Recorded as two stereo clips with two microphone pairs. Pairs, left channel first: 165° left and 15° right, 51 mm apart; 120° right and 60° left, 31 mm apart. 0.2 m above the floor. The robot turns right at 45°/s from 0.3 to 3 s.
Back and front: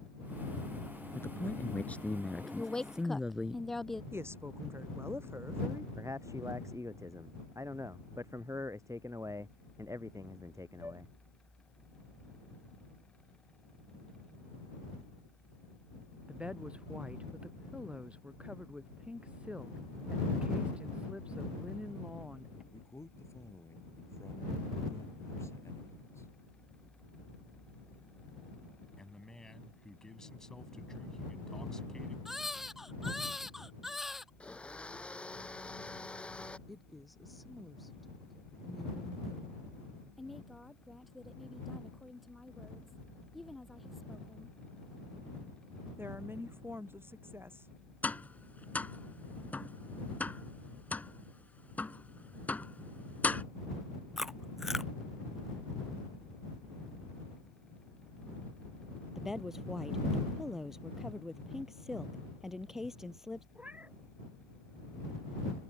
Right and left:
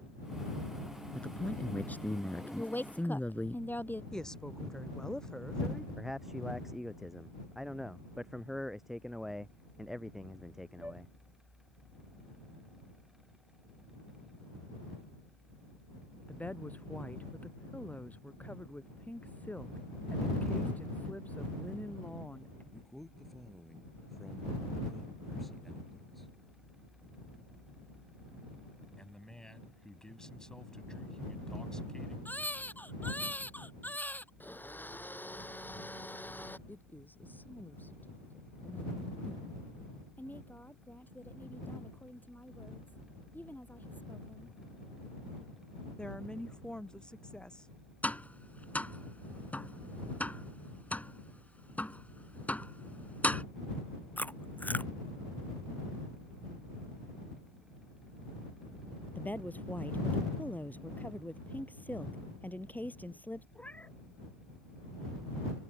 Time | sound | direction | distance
1.1 | a man speaking | 170° right | ?
2.6 | a woman speaking | 130° right | ?
4.1 | a woman speaking | 50° right | ?
6.0 | a man speaking | 20° right | ?
10.8 | a flute | 20° left | ?
16.3 | a woman speaking | 80° right | ?
22.7 | a man speaking | 155° left | ?
29.0 | a man speaking | 135° right | ?
32.2 | a baby crying | 100° right | ?
34.4 | a blender | 125° right | ?
36.7 | a woman speaking | 105° right | ?
40.2 | a woman speaking | 105° right | ?
46.0 | a woman speaking | 55° right | ?
48.0 | tapping | 145° right | ?
54.2 | chewing | 100° right | ?
59.1 | a woman speaking | 95° right | ?
63.5 | a cat meowing | 75° right | ?